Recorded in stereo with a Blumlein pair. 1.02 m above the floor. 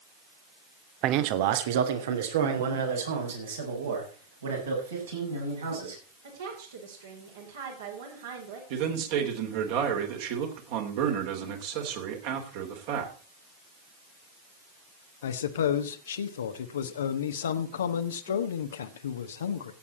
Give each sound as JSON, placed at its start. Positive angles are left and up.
{"t": 1.0, "sound": "a man speaking", "azimuth_deg": -35, "distance_m": 1.2}
{"t": 6.2, "sound": "a woman speaking", "azimuth_deg": -65, "distance_m": 4.5}
{"t": 8.7, "sound": "a man speaking", "azimuth_deg": -50, "distance_m": 3.0}
{"t": 15.2, "sound": "a man speaking", "azimuth_deg": 65, "distance_m": 1.3}